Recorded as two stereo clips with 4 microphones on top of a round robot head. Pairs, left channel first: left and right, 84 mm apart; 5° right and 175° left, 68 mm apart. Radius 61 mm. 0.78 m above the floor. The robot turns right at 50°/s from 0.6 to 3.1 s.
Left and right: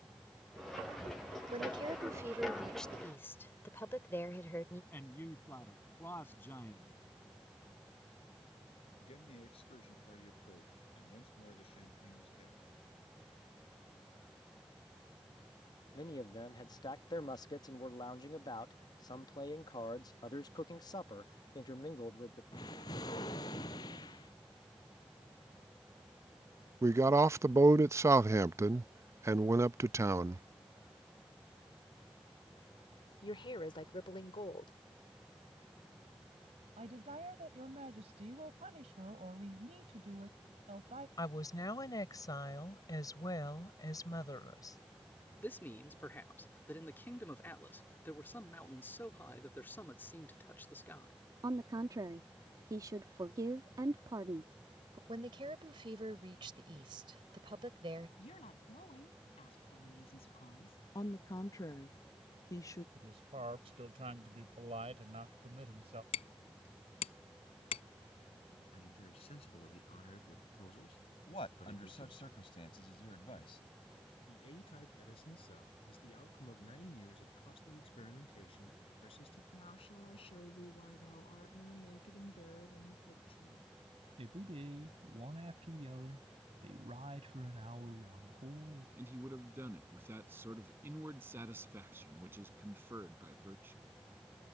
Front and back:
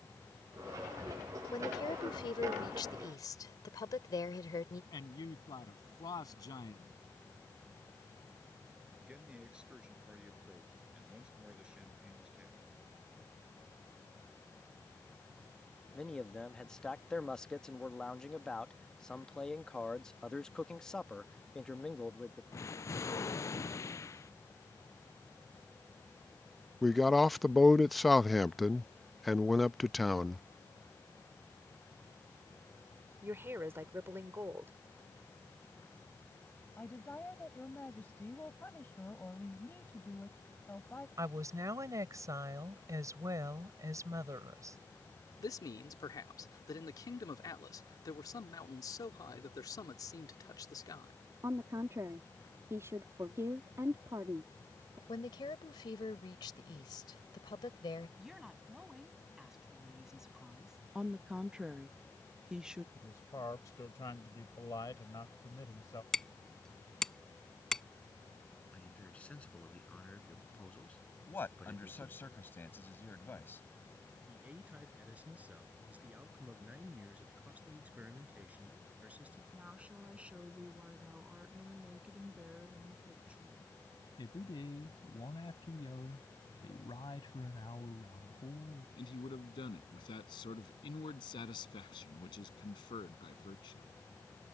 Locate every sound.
1.5 s a woman speaking: 60° right; by 4.8 s 20° left
4.9 s a man speaking: 20° left
9.0 s a man speaking: 100° left
15.9 s a man speaking: 70° left
22.5 s an explosion: 35° left
26.8 s a man speaking: 95° right
33.2 s a woman speaking: 120° left
36.8 s a woman speaking: 80° right
41.2 s a woman speaking: 135° left
45.4 s a man speaking: 20° left
51.4 s a woman speaking: 130° right
55.1 s a woman speaking: 45° right
58.2 s a woman speaking: 90° left
61.0 s a woman speaking: 100° left
63.0 s a man speaking: 60° right
66.1 s hammering: 75° left
68.7 s a man speaking: 65° left
71.3 s a man speaking: 50° left
74.3 s a man speaking: 105° left
79.5 s a woman speaking: 100° left
84.2 s a man speaking: 55° right
89.0 s a man speaking: 20° right